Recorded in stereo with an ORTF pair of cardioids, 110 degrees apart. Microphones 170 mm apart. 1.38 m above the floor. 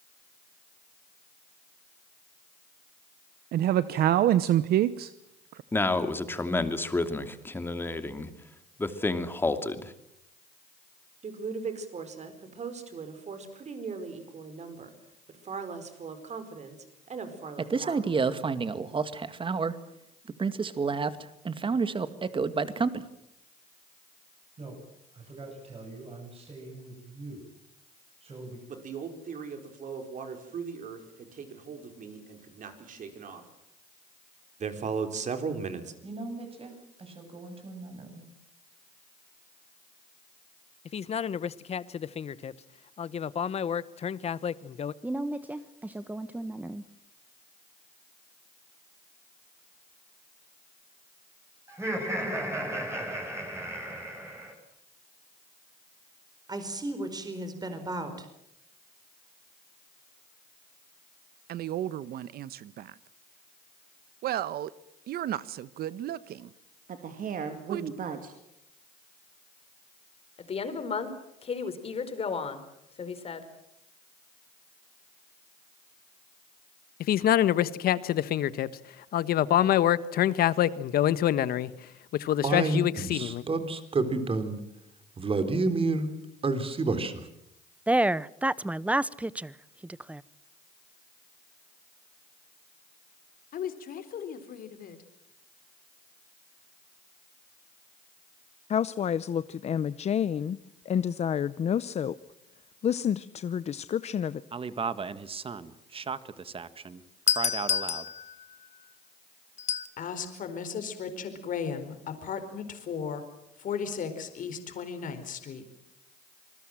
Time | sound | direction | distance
3.5 | a man speaking | 70° right | 0.9 m
5.7 | a man speaking | 10° left | 2.5 m
11.2 | a woman speaking | 45° right | 5 m
17.6 | a man speaking | 30° right | 2 m
24.6 | a man speaking | 35° right | 9.5 m
28.7 | a man speaking | 50° right | 5 m
34.6 | a man speaking | 45° right | 3.5 m
36.0 | a woman speaking | 35° right | 8.5 m
40.9 | a man speaking | 40° left | 1.1 m
45.0 | a woman speaking | 10° right | 1.2 m
51.7 | laughter | 15° right | 7.5 m
56.5 | a woman speaking | 25° right | 4 m
61.5 | a woman speaking | 70° right | 1.0 m
66.9 | a woman speaking | 55° right | 2.5 m
70.4 | a woman speaking | 35° left | 4 m
77.0 | a man speaking | 65° left | 1.3 m
82.4 | a man speaking | 35° right | 4 m
87.9 | a woman speaking | 10° right | 0.7 m
93.5 | a woman speaking | 60° left | 4 m
98.7 | a woman speaking | 40° left | 0.7 m
104.5 | a man speaking | 35° right | 1.6 m
107.3 | a doorbell | 40° left | 1.6 m
110.0 | a woman speaking | 50° left | 4.5 m